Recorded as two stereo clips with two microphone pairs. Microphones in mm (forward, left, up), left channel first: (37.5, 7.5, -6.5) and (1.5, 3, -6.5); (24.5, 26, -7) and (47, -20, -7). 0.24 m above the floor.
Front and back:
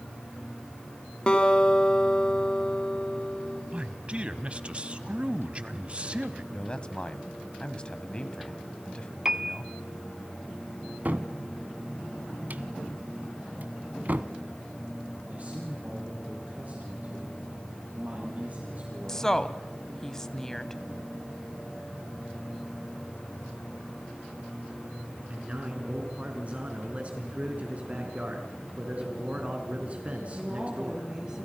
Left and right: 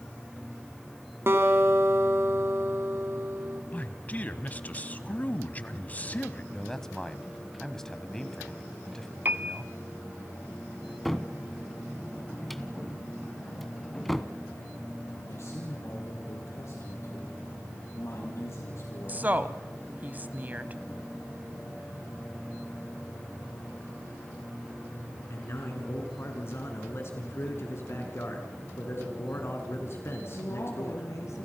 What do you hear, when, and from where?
1.3 s a guitar: 45° right, 2.5 m
3.7 s a man speaking: 155° left, 1.1 m
6.5 s a man speaking: 40° left, 1.7 m
9.2 s a piano: 105° right, 0.8 m
11.1 s a cupboard door: 155° right, 1.0 m
15.3 s a man speaking: 140° left, 6 m
19.1 s a woman speaking: 55° right, 1.1 m
25.3 s a man speaking: 140° left, 3.5 m
30.4 s a woman speaking: 115° left, 5.5 m